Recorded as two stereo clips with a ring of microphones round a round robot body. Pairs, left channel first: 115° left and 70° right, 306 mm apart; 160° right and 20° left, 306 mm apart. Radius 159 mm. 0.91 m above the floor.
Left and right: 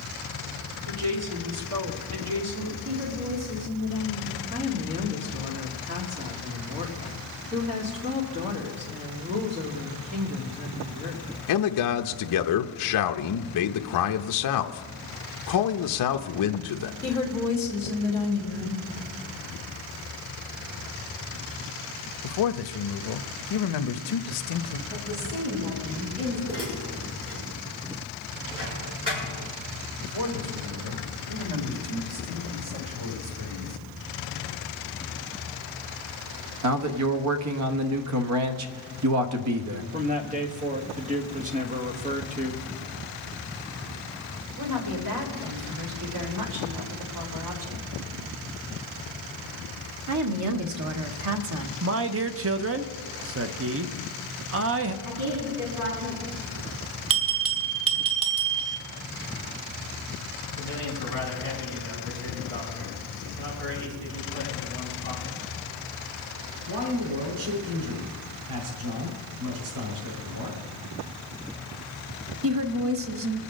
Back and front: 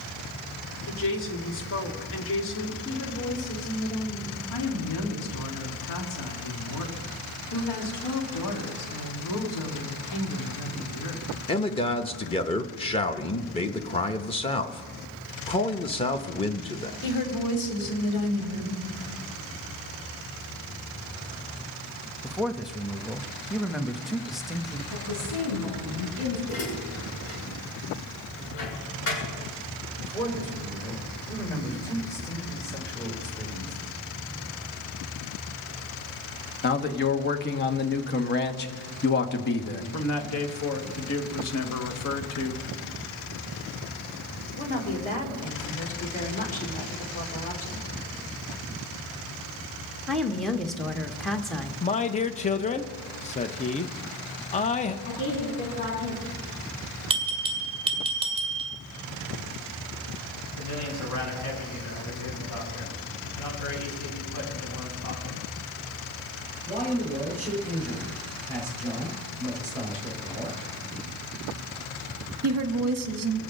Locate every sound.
0.9 s a woman speaking: 110° right, 2.5 m
2.9 s a woman speaking: 80° right, 3 m
4.5 s a woman speaking: 135° right, 2.5 m
11.5 s a man speaking: 130° left, 0.8 m
17.0 s a woman speaking: 165° right, 3.5 m
22.2 s a man speaking: 110° left, 0.8 m
24.9 s a woman speaking: 115° right, 9.5 m
26.5 s dishes clattering: 140° right, 7 m
30.0 s a man speaking: 75° right, 4 m
36.6 s a man speaking: 100° right, 1.3 m
39.9 s a man speaking: 130° right, 1.7 m
44.5 s a woman speaking: 90° right, 4 m
50.1 s a woman speaking: 70° right, 1.4 m
51.8 s a man speaking: 95° right, 0.8 m
55.0 s a woman speaking: 90° right, 8.5 m
57.1 s a bell: 50° right, 1.5 m
60.6 s a man speaking: 120° right, 8 m
66.7 s a man speaking: 45° right, 5 m
72.4 s a woman speaking: 20° right, 1.1 m